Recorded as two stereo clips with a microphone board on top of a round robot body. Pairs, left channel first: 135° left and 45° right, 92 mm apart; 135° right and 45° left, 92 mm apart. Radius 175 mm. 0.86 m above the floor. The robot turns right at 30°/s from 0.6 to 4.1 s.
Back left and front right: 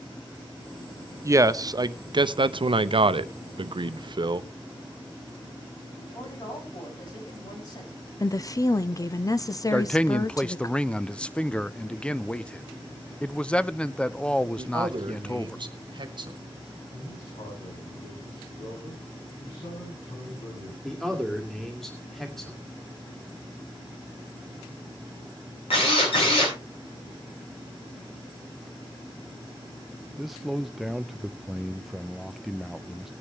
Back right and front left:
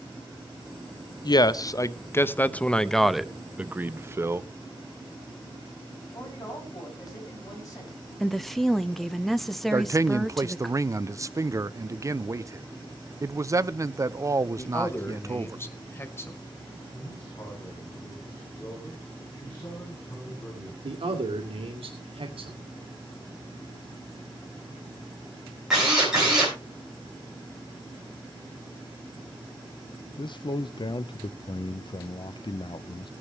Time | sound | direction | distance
1.2 | a man speaking | 100° right | 0.8 m
6.0 | a woman speaking | 175° left | 6.5 m
8.2 | a woman speaking | 140° left | 0.9 m
9.7 | a man speaking | 65° left | 0.7 m
14.6 | a man speaking | 75° right | 2 m
16.9 | a man speaking | 165° left | 7 m
20.8 | a man speaking | 50° left | 2 m
25.7 | a drill | 130° left | 8 m
30.2 | a man speaking | 135° right | 0.6 m